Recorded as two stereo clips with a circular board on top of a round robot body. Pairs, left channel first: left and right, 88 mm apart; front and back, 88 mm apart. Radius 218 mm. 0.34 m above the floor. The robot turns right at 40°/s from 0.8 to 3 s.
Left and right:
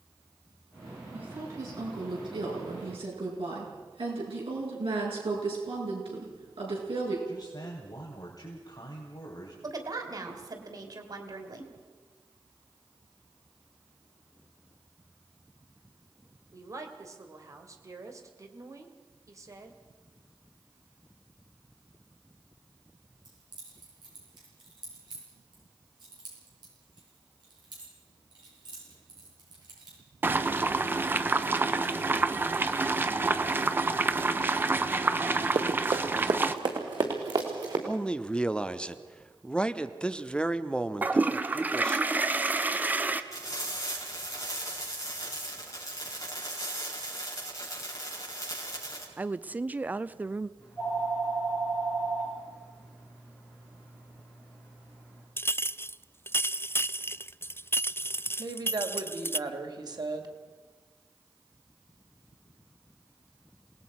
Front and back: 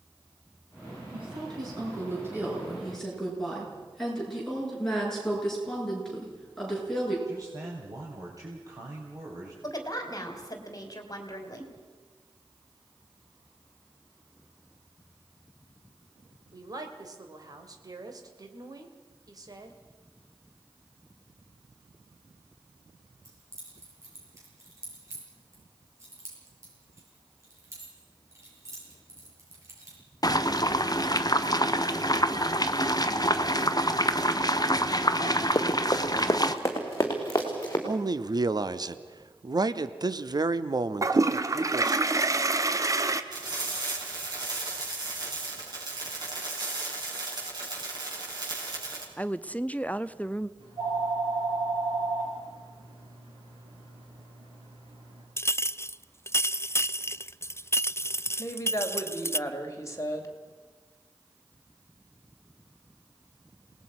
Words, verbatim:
He thought his uncle looked ill when he said goodbye, and the old man spoke despondently of the failure. Just then one or two kind words. Look at that now, said the Major wonderingly. We liked this little house, dearest, didn't we? He said. Only realize it. Right at this very moment. I would send you out of the room. Maybe that would be better, he said.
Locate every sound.
1.1 s a woman speaking: 160° right, 7.5 m; by 7.2 s 85° right, 7.5 m
7.3 s a man speaking: 130° left, 3 m
9.6 s a woman speaking: 50° right, 3 m
16.5 s a woman speaking: 140° right, 2.5 m
23.2 s keys jangling: 125° right, 7.5 m
30.2 s boiling: 30° right, 1.2 m
35.5 s running footsteps: 55° right, 0.9 m; by 37.8 s 60° right, 4 m
37.9 s a man speaking: 165° left, 1.1 m
41.0 s a toilet flushing: 150° right, 1.2 m
43.3 s frying: 140° left, 5.5 m
49.2 s a woman speaking: 50° right, 0.8 m
50.6 s a phone ringing: 160° right, 7 m
55.4 s a clink: 40° left, 0.6 m
58.4 s a woman speaking: 55° right, 2.5 m